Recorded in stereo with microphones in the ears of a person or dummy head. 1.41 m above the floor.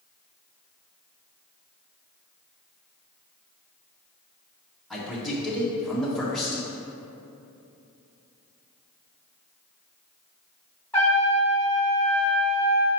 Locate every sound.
4.9 s a man speaking: 5° left (ahead or behind), 0.8 m
10.9 s a trumpet: 15° left (ahead or behind), 1.1 m